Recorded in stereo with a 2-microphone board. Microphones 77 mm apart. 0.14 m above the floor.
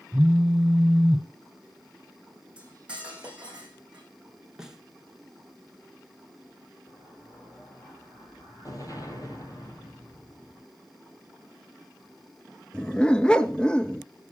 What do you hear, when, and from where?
0.1 s a phone buzzing: 10° right (ahead or behind), 0.7 m
2.6 s cutlery clinking: 15° right (ahead or behind), 5 m
4.6 s a snare drum: 10° right (ahead or behind), 1.7 m
6.9 s an explosion: 45° left (ahead or behind), 5 m
12.7 s a dog barking: 15° left (ahead or behind), 0.6 m